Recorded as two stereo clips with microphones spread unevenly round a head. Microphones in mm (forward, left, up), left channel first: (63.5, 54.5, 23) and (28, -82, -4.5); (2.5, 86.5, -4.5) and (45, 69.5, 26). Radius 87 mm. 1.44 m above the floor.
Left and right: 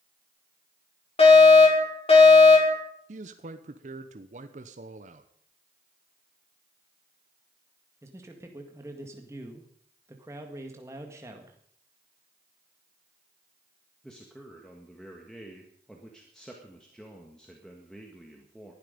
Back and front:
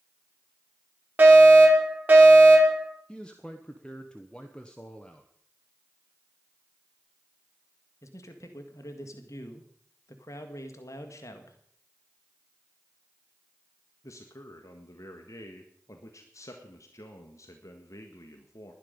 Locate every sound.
1.2 s a fire alarm: 30° left, 6.5 m
3.1 s a man speaking: 140° right, 0.9 m
8.0 s a man speaking: straight behind, 1.8 m
14.0 s a man speaking: 160° left, 1.5 m